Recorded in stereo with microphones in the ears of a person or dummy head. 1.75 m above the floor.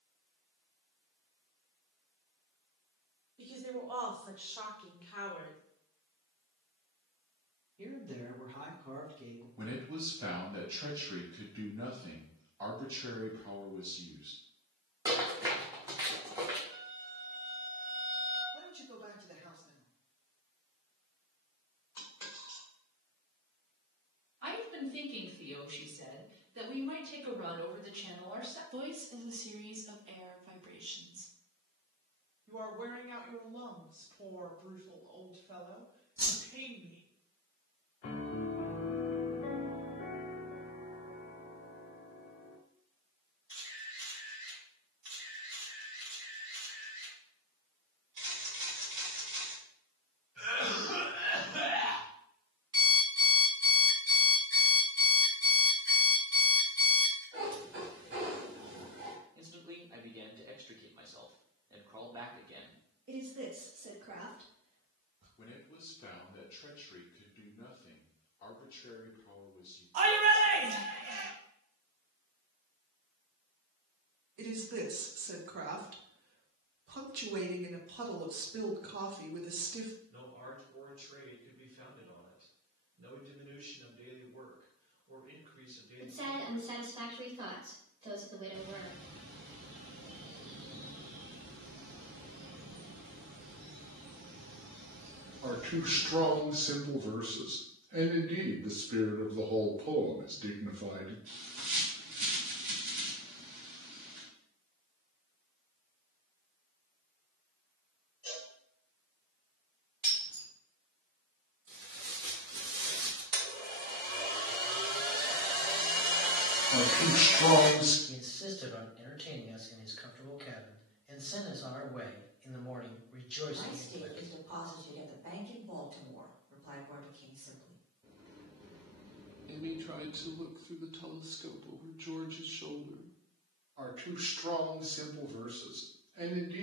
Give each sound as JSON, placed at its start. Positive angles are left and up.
{"t": 3.4, "sound": "a woman speaking", "side_deg": -25, "distance_m": 1.1}
{"t": 7.8, "sound": "a man speaking", "side_deg": -35, "distance_m": 1.2}
{"t": 9.6, "sound": "a man speaking", "side_deg": -20, "distance_m": 1.4}
{"t": 15.1, "sound": "a rattle", "side_deg": -15, "distance_m": 0.7}
{"t": 16.7, "sound": "a violin", "side_deg": -30, "distance_m": 1.5}
{"t": 18.5, "sound": "a man speaking", "side_deg": -30, "distance_m": 1.4}
{"t": 22.0, "sound": "a dropped coin", "side_deg": -20, "distance_m": 1.9}
{"t": 24.4, "sound": "a woman speaking", "side_deg": -60, "distance_m": 1.2}
{"t": 28.7, "sound": "a woman speaking", "side_deg": -30, "distance_m": 0.6}
{"t": 32.5, "sound": "a woman speaking", "side_deg": -15, "distance_m": 0.6}
{"t": 36.2, "sound": "a whoosh", "side_deg": -10, "distance_m": 0.8}
{"t": 38.0, "sound": "a piano", "side_deg": 45, "distance_m": 0.5}
{"t": 43.5, "sound": "a camera shutter", "side_deg": -75, "distance_m": 1.8}
{"t": 50.4, "sound": "a cough", "side_deg": -5, "distance_m": 1.3}
{"t": 52.7, "sound": "an alarm clock", "side_deg": -15, "distance_m": 1.0}
{"t": 57.3, "sound": "a cat meowing", "side_deg": -60, "distance_m": 2.0}
{"t": 59.4, "sound": "a man speaking", "side_deg": -20, "distance_m": 0.7}
{"t": 63.1, "sound": "a woman speaking", "side_deg": -40, "distance_m": 0.6}
{"t": 65.4, "sound": "a man speaking", "side_deg": 25, "distance_m": 0.5}
{"t": 70.0, "sound": "a shout", "side_deg": -40, "distance_m": 0.5}
{"t": 74.4, "sound": "a woman speaking", "side_deg": -50, "distance_m": 0.7}
{"t": 80.1, "sound": "a man speaking", "side_deg": -35, "distance_m": 1.7}
{"t": 86.0, "sound": "a woman speaking", "side_deg": -30, "distance_m": 1.0}
{"t": 88.5, "sound": "a bird", "side_deg": -50, "distance_m": 0.9}
{"t": 95.4, "sound": "a man speaking", "side_deg": -40, "distance_m": 0.5}
{"t": 101.3, "sound": "a bird", "side_deg": -70, "distance_m": 1.8}
{"t": 108.2, "sound": "a cowbell", "side_deg": 5, "distance_m": 1.8}
{"t": 110.0, "sound": "breaking glass", "side_deg": -20, "distance_m": 0.8}
{"t": 111.7, "sound": "tearing paper", "side_deg": -45, "distance_m": 1.2}
{"t": 113.3, "sound": "a blender", "side_deg": -35, "distance_m": 1.8}
{"t": 116.7, "sound": "a man speaking", "side_deg": 55, "distance_m": 0.8}
{"t": 118.1, "sound": "a man speaking", "side_deg": 5, "distance_m": 0.8}
{"t": 123.5, "sound": "a woman speaking", "side_deg": -40, "distance_m": 1.4}
{"t": 128.0, "sound": "a sliding door", "side_deg": -15, "distance_m": 0.8}
{"t": 129.5, "sound": "a woman speaking", "side_deg": -15, "distance_m": 0.5}
{"t": 133.8, "sound": "a man speaking", "side_deg": -30, "distance_m": 0.7}